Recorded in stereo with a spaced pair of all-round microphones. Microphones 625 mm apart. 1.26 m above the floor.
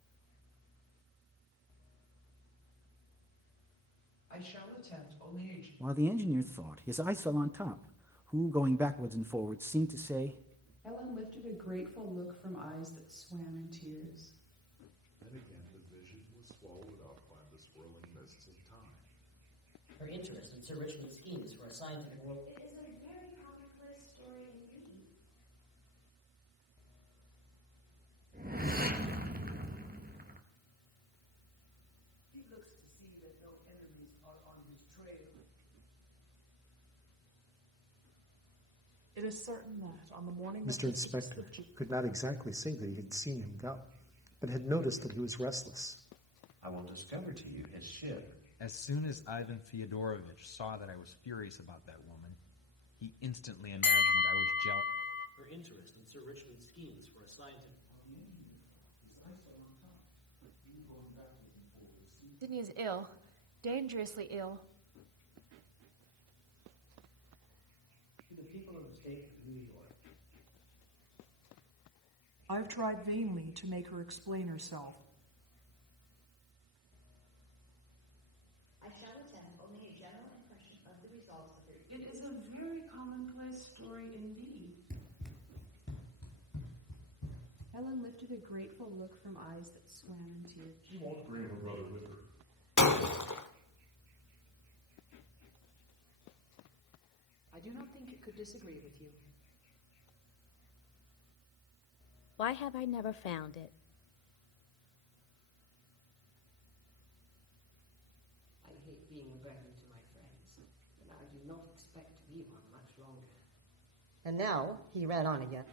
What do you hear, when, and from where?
4.3 s a woman speaking: 80° left, 8 m
5.8 s a man speaking: 5° right (ahead or behind), 0.8 m
10.8 s a woman speaking: centre (ahead or behind), 6 m
15.2 s a man speaking: 5° left (ahead or behind), 4.5 m
20.0 s a man speaking: 75° left (ahead or behind), 5.5 m
22.4 s a woman speaking: 45° left (ahead or behind), 7.5 m
28.3 s a whoosh: 15° right (ahead or behind), 1.2 m
32.3 s a man speaking: 70° left (ahead or behind), 7.5 m
39.2 s a woman speaking: 65° right (ahead or behind), 1.3 m
40.6 s a man speaking: 5° right (ahead or behind), 1.2 m
46.6 s a man speaking: 60° right (ahead or behind), 2 m
48.6 s a man speaking: 45° left (ahead or behind), 0.6 m
53.8 s a bell: 50° left (ahead or behind), 0.8 m
55.4 s a man speaking: 20° left (ahead or behind), 3 m
57.8 s a man speaking: 50° left (ahead or behind), 7.5 m
62.4 s a woman speaking: 50° right (ahead or behind), 0.7 m
68.3 s a man speaking: 80° left, 3 m
72.5 s a woman speaking: 35° right (ahead or behind), 1.2 m
78.8 s a woman speaking: 85° left, 5 m
81.9 s a woman speaking: 20° right (ahead or behind), 7.5 m
84.9 s running footsteps: 10° right (ahead or behind), 1.5 m; by 87.6 s 35° left (ahead or behind), 4 m
87.7 s a woman speaking: 35° right (ahead or behind), 1.6 m
90.8 s a man speaking: 10° right (ahead or behind), 7 m
92.8 s breaking glass: 25° left (ahead or behind), 1.1 m
97.5 s a woman speaking: 5° right (ahead or behind), 3.5 m
102.4 s a woman speaking: 75° left (ahead or behind), 0.6 m
108.6 s a man speaking: 10° right (ahead or behind), 5 m
114.2 s a man speaking: 65° right (ahead or behind), 1.0 m